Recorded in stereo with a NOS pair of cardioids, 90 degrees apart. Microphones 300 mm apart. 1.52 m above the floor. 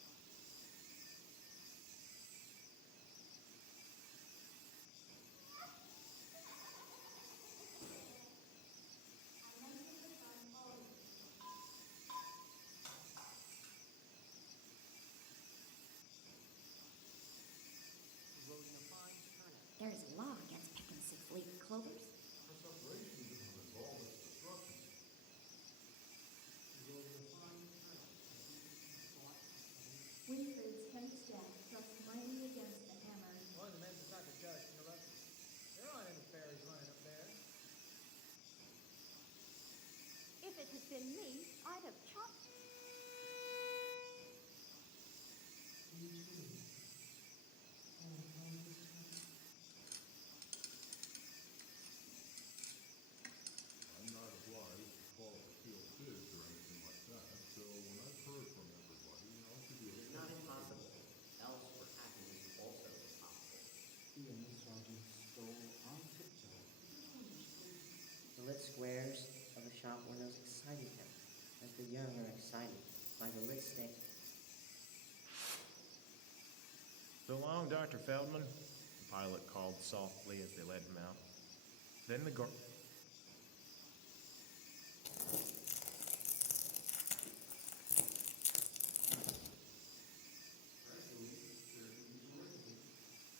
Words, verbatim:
There's law against picking six-leaf clovers. For separation doesn't resolve its destruction. Winfried's tenth staff thrust mightily against the hammer. One of the men beside the judge interrupted. There aren't any fairies running up there. If it had been me, I'd have chopped. I'm not obliged to call it a field fish or anything like that, so when I've heard from everybody, I'll give you a... It is not impossible. Else for hacking is also impossible. He and the sergeant stole on tiptoe. The lit squares of the shop windows excited him, as the young are excited by the lit stick. So long, Doctor Feldman, the pilot called softly as they led him out. Then the guard...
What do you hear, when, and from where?
5.4 s laughter: 15° right, 1.1 m; by 8.4 s 40° right, 2.5 m
7.8 s a gunshot: 55° right, 3.5 m
9.4 s a woman speaking: 60° right, 5 m
11.4 s breaking glass: 70° right, 4.5 m
18.4 s a man speaking: 70° right, 0.7 m
19.8 s a woman speaking: 50° right, 0.8 m
22.5 s a man speaking: straight ahead, 2.5 m
26.7 s a man speaking: 35° right, 2 m
30.3 s a woman speaking: 60° right, 1.4 m
33.5 s a man speaking: 5° right, 1.1 m
40.4 s a woman speaking: 5° right, 0.6 m
42.5 s a violin: 20° left, 1.1 m
45.9 s a woman speaking: 40° right, 3 m
49.1 s tapping: 30° right, 1.0 m
53.9 s a man speaking: 25° left, 0.9 m
59.8 s a man speaking: 55° right, 2.0 m
64.2 s a man speaking: 5° left, 2.5 m
66.8 s a man speaking: 45° right, 1.9 m
68.4 s a man speaking: 30° right, 0.9 m
72.9 s keys jangling: 10° right, 1.6 m
75.2 s a whoosh: 55° right, 1.6 m
77.3 s a man speaking: 55° right, 0.5 m
85.0 s crumpling: 20° left, 0.7 m
90.8 s a man speaking: 70° right, 4.5 m